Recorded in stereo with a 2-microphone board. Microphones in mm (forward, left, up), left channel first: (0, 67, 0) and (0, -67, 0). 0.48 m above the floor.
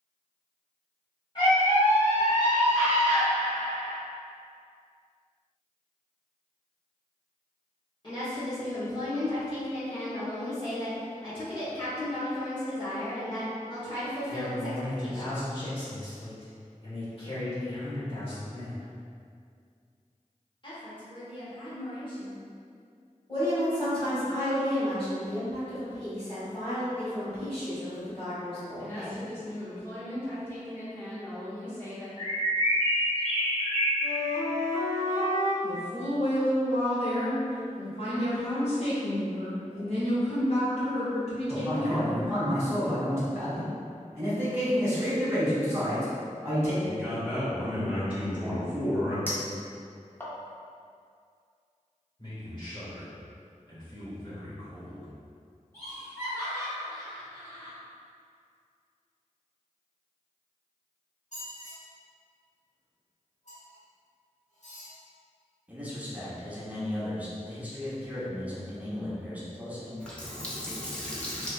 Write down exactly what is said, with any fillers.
And as to this new employment I've taken in hand, I'll only say that I took it at Captain Donalthorne's desire and that I'll try to There fulfill were his more than a thousand expectations. ships in this fleet, and they carried a hundred thousand men. Efforts worthy of admiration. William had sometimes idly imagined the impact of a peace and violently for the peace shooter with the gardener's bowl. And as to this new employment I've taken in hand, I'll only say that You'll fool away a little while there. You'll find out how mistaken you were, and then you'll come back to Herbert to be Upon taken my care of. honor, upon my soul, I want it badly. And if they gave me a scrapey raise besides, I'd take it. Got that one in nineteen twenty-four. Made him shudder and feel very cold. In this respect, as in many others, the history of Puritanism in England bears a close interest.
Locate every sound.
1.4 s a scream: 40° left (ahead or behind), 1.3 m; by 3.2 s 30° left (ahead or behind), 1.0 m
8.0 s a woman speaking: 35° left (ahead or behind), 1.6 m
14.3 s a man speaking: 45° left (ahead or behind), 1.8 m
20.6 s a woman speaking: 40° left (ahead or behind), 1.1 m
23.3 s a woman speaking: 40° left (ahead or behind), 2.0 m
28.8 s a woman speaking: 20° left (ahead or behind), 0.9 m
32.2 s a bird: 80° left, 1.8 m
34.0 s a flute: 20° right (ahead or behind), 1.2 m
35.6 s a woman speaking: 55° left (ahead or behind), 1.4 m
41.5 s a man speaking: 20° right (ahead or behind), 1.5 m
46.8 s a man speaking: 10° right (ahead or behind), 0.8 m
49.3 s a clink: 15° left (ahead or behind), 0.7 m
52.2 s a man speaking: 35° left (ahead or behind), 1.5 m
55.7 s laughter: 20° left (ahead or behind), 1.3 m
61.3 s a squeak: 60° left (ahead or behind), 0.8 m
65.7 s a man speaking: 10° right (ahead or behind), 0.9 m
70.0 s a running tap: 10° left (ahead or behind), 0.7 m